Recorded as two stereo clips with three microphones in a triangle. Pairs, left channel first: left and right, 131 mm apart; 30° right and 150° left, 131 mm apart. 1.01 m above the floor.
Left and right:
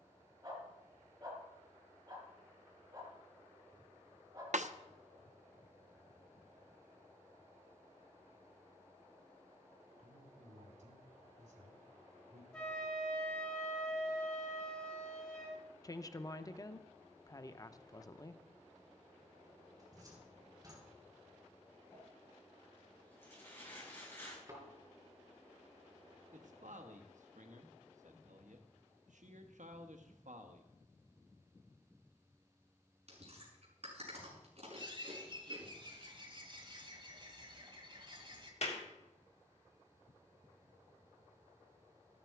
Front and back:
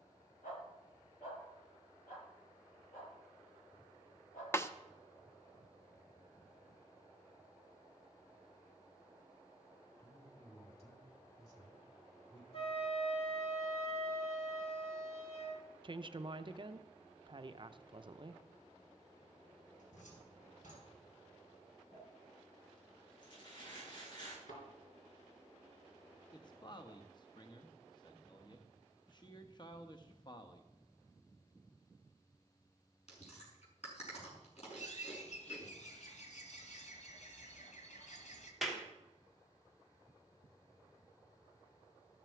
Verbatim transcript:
Changed her mind again? Patty asked pleasantly. It's folly, Springer, said Elliot. Sheer childish folly.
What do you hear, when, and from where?
0.4 s a dog barking: 30° right, 8.5 m
4.5 s a snare drum: 100° right, 0.8 m
10.0 s a man speaking: 95° right, 3 m
12.5 s a flute: 10° left, 6 m
15.8 s a woman speaking: 135° left, 0.7 m
19.8 s a cupboard door: 30° right, 4 m
21.9 s crumpling: 20° left, 9.5 m
24.5 s a thud: 25° right, 4 m
26.3 s a man speaking: 85° right, 1.0 m
33.1 s chewing: 60° right, 5.5 m
34.8 s a bird: 45° right, 2 m
38.6 s a clap: 60° left, 2.5 m